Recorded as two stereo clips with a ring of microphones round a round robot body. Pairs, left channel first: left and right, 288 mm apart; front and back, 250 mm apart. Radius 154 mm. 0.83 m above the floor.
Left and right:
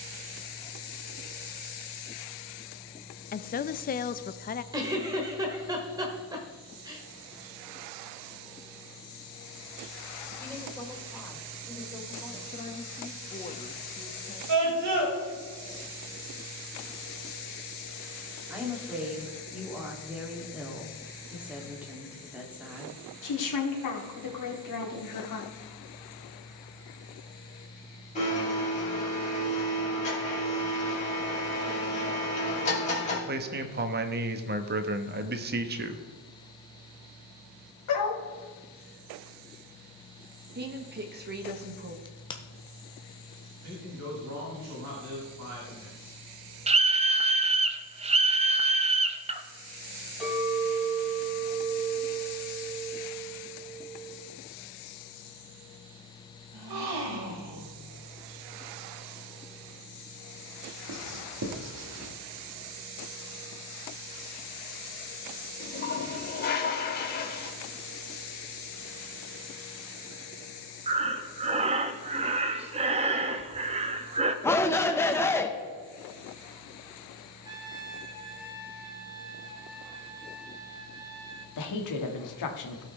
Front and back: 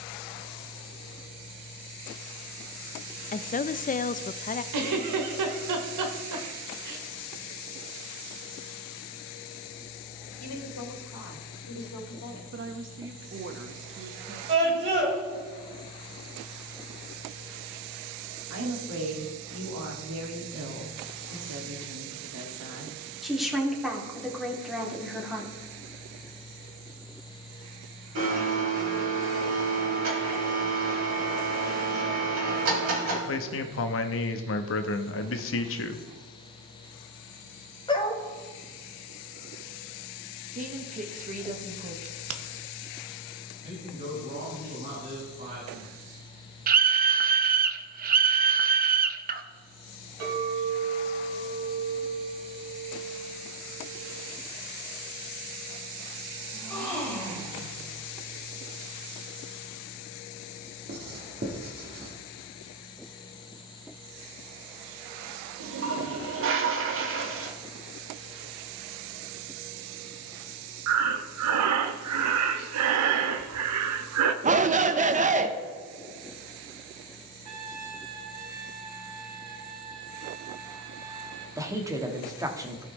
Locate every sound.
3.3 s a woman speaking: 45° left, 0.5 m
4.7 s a giggle: 165° right, 1.3 m
10.4 s a woman speaking: 5° left, 3 m
12.5 s a woman speaking: 155° left, 1.2 m
14.5 s a scream: 120° right, 4 m
18.5 s a woman speaking: 175° right, 2.0 m
23.2 s a woman speaking: 90° left, 2.5 m
28.1 s a blender: 155° left, 3.5 m
33.3 s a man speaking: 35° right, 0.9 m
37.9 s a dog barking: 70° left, 1.5 m
40.5 s a woman speaking: 130° right, 1.3 m
42.0 s a crack: 165° left, 0.8 m
43.6 s a man speaking: 120° right, 4 m
46.7 s a scream: 150° right, 0.7 m
50.2 s a clink: straight behind, 3.5 m
56.5 s a gasp: 85° right, 1.9 m
60.9 s writing: 125° right, 1.3 m
65.6 s a toilet flushing: 150° left, 1.0 m
70.9 s breathing: 160° right, 0.6 m
74.4 s a shout: 165° left, 0.7 m
77.5 s a trumpet: 170° right, 1.3 m
81.6 s a woman speaking: 105° left, 1.4 m